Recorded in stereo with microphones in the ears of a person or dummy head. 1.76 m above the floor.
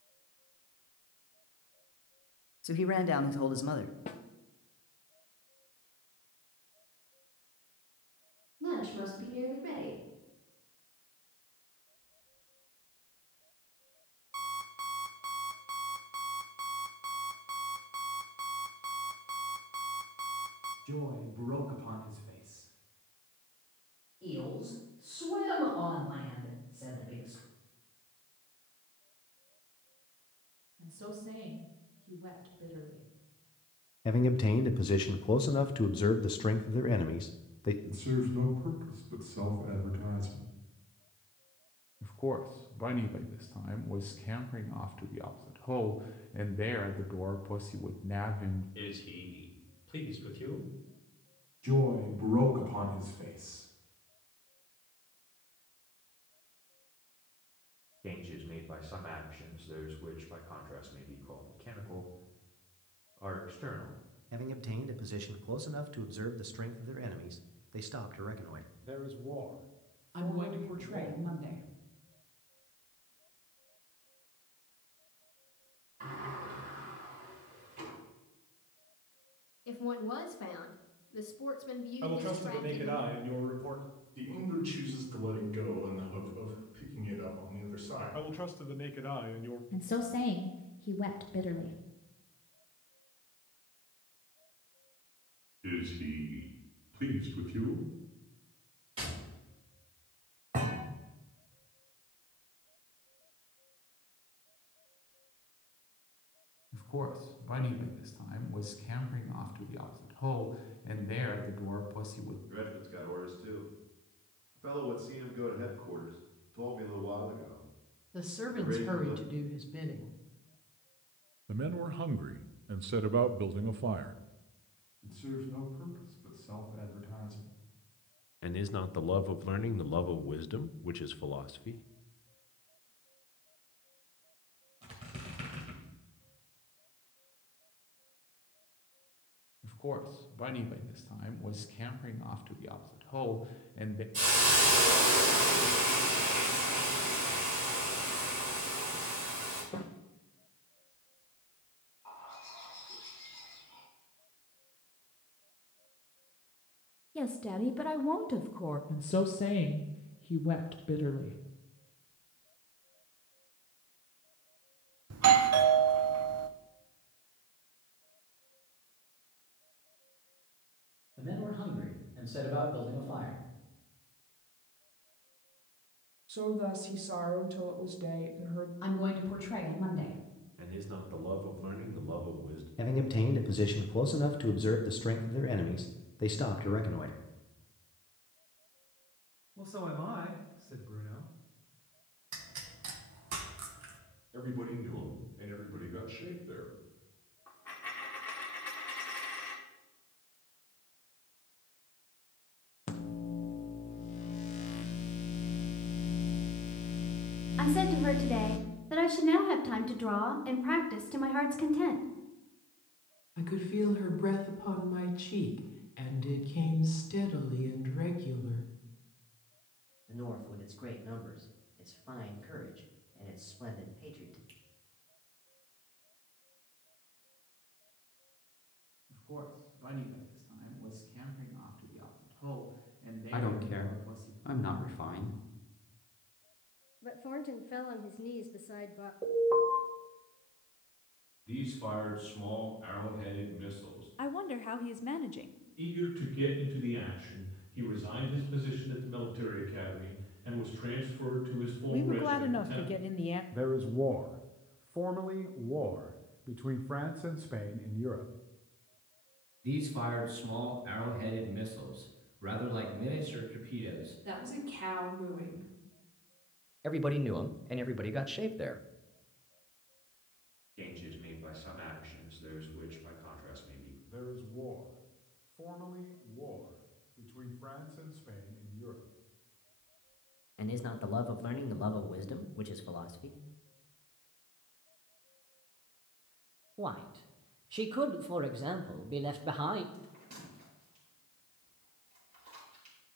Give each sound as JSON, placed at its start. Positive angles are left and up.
{"t": 2.6, "sound": "a man speaking", "side_deg": 70, "distance_m": 0.7}
{"t": 4.1, "sound": "a snare drum", "side_deg": 35, "distance_m": 0.6}
{"t": 8.6, "sound": "a woman speaking", "side_deg": -55, "distance_m": 4.0}
{"t": 14.3, "sound": "an alarm clock", "side_deg": -15, "distance_m": 0.9}
{"t": 20.9, "sound": "a man speaking", "side_deg": -85, "distance_m": 3.0}
{"t": 24.2, "sound": "a woman speaking", "side_deg": -10, "distance_m": 5.5}
{"t": 30.8, "sound": "a woman speaking", "side_deg": -75, "distance_m": 2.5}
{"t": 34.0, "sound": "a man speaking", "side_deg": 25, "distance_m": 0.5}
{"t": 37.8, "sound": "a man speaking", "side_deg": -50, "distance_m": 3.0}
{"t": 42.0, "sound": "a man speaking", "side_deg": 10, "distance_m": 0.6}
{"t": 48.8, "sound": "a man speaking", "side_deg": 20, "distance_m": 2.5}
{"t": 51.6, "sound": "a man speaking", "side_deg": -40, "distance_m": 3.5}
{"t": 58.0, "sound": "a man speaking", "side_deg": -10, "distance_m": 1.4}
{"t": 64.3, "sound": "a man speaking", "side_deg": -80, "distance_m": 0.8}
{"t": 68.8, "sound": "a man speaking", "side_deg": -30, "distance_m": 1.5}
{"t": 70.1, "sound": "a woman speaking", "side_deg": -45, "distance_m": 2.0}
{"t": 76.0, "sound": "a sliding door", "side_deg": -50, "distance_m": 4.5}
{"t": 79.7, "sound": "a woman speaking", "side_deg": 85, "distance_m": 0.9}
{"t": 82.0, "sound": "a man speaking", "side_deg": -45, "distance_m": 2.0}
{"t": 84.2, "sound": "a man speaking", "side_deg": -35, "distance_m": 5.5}
{"t": 88.1, "sound": "a man speaking", "side_deg": 10, "distance_m": 0.8}
{"t": 89.7, "sound": "a woman speaking", "side_deg": 45, "distance_m": 0.9}
{"t": 95.6, "sound": "a man speaking", "side_deg": -45, "distance_m": 4.0}
{"t": 99.0, "sound": "tapping", "side_deg": -30, "distance_m": 5.5}
{"t": 100.5, "sound": "a thud", "side_deg": -40, "distance_m": 2.0}
{"t": 106.7, "sound": "a man speaking", "side_deg": 80, "distance_m": 1.5}
{"t": 112.5, "sound": "a man speaking", "side_deg": -60, "distance_m": 3.0}
{"t": 118.1, "sound": "a woman speaking", "side_deg": -10, "distance_m": 1.6}
{"t": 121.5, "sound": "a man speaking", "side_deg": -50, "distance_m": 0.6}
{"t": 125.0, "sound": "a man speaking", "side_deg": 0, "distance_m": 3.0}
{"t": 128.4, "sound": "a man speaking", "side_deg": 60, "distance_m": 0.6}
{"t": 134.8, "sound": "a squeak", "side_deg": -30, "distance_m": 2.5}
{"t": 139.6, "sound": "a man speaking", "side_deg": 35, "distance_m": 1.0}
{"t": 144.1, "sound": "a hiss", "side_deg": -40, "distance_m": 2.5}
{"t": 149.7, "sound": "a snare drum", "side_deg": 20, "distance_m": 2.5}
{"t": 152.1, "sound": "a bird", "side_deg": 10, "distance_m": 5.0}
{"t": 157.2, "sound": "a woman speaking", "side_deg": 5, "distance_m": 0.6}
{"t": 158.9, "sound": "a woman speaking", "side_deg": 35, "distance_m": 0.7}
{"t": 165.1, "sound": "a doorbell", "side_deg": -75, "distance_m": 0.7}
{"t": 171.2, "sound": "a man speaking", "side_deg": -15, "distance_m": 3.0}
{"t": 176.3, "sound": "a woman speaking", "side_deg": -50, "distance_m": 1.7}
{"t": 178.8, "sound": "a woman speaking", "side_deg": 15, "distance_m": 3.5}
{"t": 180.6, "sound": "a man speaking", "side_deg": -70, "distance_m": 1.8}
{"t": 182.8, "sound": "a man speaking", "side_deg": 25, "distance_m": 0.8}
{"t": 189.6, "sound": "a man speaking", "side_deg": -10, "distance_m": 2.5}
{"t": 192.3, "sound": "a pop", "side_deg": -75, "distance_m": 1.9}
{"t": 194.3, "sound": "a man speaking", "side_deg": -25, "distance_m": 4.0}
{"t": 197.5, "sound": "a dropped coin", "side_deg": 10, "distance_m": 1.9}
{"t": 202.9, "sound": "a microwave", "side_deg": 35, "distance_m": 0.9}
{"t": 207.6, "sound": "a woman speaking", "side_deg": 5, "distance_m": 1.4}
{"t": 213.4, "sound": "a woman speaking", "side_deg": 45, "distance_m": 1.6}
{"t": 220.1, "sound": "a man speaking", "side_deg": -10, "distance_m": 3.0}
{"t": 224.5, "sound": "a finger snap", "side_deg": -25, "distance_m": 1.7}
{"t": 229.1, "sound": "a man speaking", "side_deg": -40, "distance_m": 3.0}
{"t": 233.3, "sound": "a man speaking", "side_deg": 50, "distance_m": 1.4}
{"t": 237.0, "sound": "a woman speaking", "side_deg": 40, "distance_m": 0.6}
{"t": 239.2, "sound": "an alarm", "side_deg": -5, "distance_m": 2.5}
{"t": 241.5, "sound": "a man speaking", "side_deg": -5, "distance_m": 4.0}
{"t": 244.2, "sound": "a woman speaking", "side_deg": 35, "distance_m": 0.6}
{"t": 245.8, "sound": "a man speaking", "side_deg": -50, "distance_m": 3.5}
{"t": 251.9, "sound": "a woman speaking", "side_deg": 30, "distance_m": 0.6}
{"t": 253.5, "sound": "a man speaking", "side_deg": -10, "distance_m": 0.6}
{"t": 259.6, "sound": "a man speaking", "side_deg": -80, "distance_m": 3.5}
{"t": 264.2, "sound": "a woman speaking", "side_deg": -55, "distance_m": 4.0}
{"t": 266.8, "sound": "a man speaking", "side_deg": -5, "distance_m": 0.6}
{"t": 270.8, "sound": "a man speaking", "side_deg": -40, "distance_m": 4.5}
{"t": 274.1, "sound": "a man speaking", "side_deg": 5, "distance_m": 2.0}
{"t": 280.6, "sound": "a man speaking", "side_deg": 65, "distance_m": 0.9}
{"t": 286.8, "sound": "a man speaking", "side_deg": -25, "distance_m": 0.7}
{"t": 289.9, "sound": "a bell", "side_deg": -40, "distance_m": 4.5}